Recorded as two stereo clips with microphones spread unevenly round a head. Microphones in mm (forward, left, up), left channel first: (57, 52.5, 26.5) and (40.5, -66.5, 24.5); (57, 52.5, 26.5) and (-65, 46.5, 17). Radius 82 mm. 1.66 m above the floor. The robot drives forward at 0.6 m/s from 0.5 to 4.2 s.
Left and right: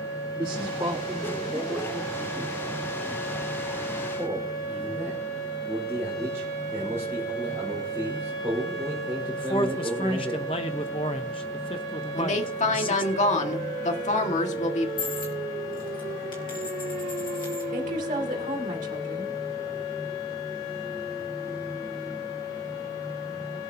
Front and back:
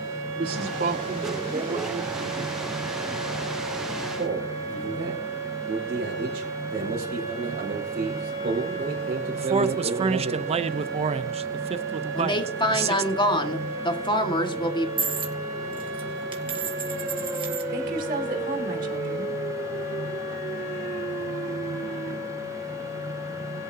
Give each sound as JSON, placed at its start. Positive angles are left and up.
{"t": 0.3, "sound": "a man speaking", "azimuth_deg": -160, "distance_m": 2.5}
{"t": 4.2, "sound": "a man speaking", "azimuth_deg": -170, "distance_m": 4.0}
{"t": 9.3, "sound": "a man speaking", "azimuth_deg": 145, "distance_m": 0.8}
{"t": 12.1, "sound": "a woman speaking", "azimuth_deg": 55, "distance_m": 1.8}
{"t": 15.0, "sound": "a dropped coin", "azimuth_deg": 140, "distance_m": 2.5}
{"t": 17.7, "sound": "a woman speaking", "azimuth_deg": -140, "distance_m": 2.5}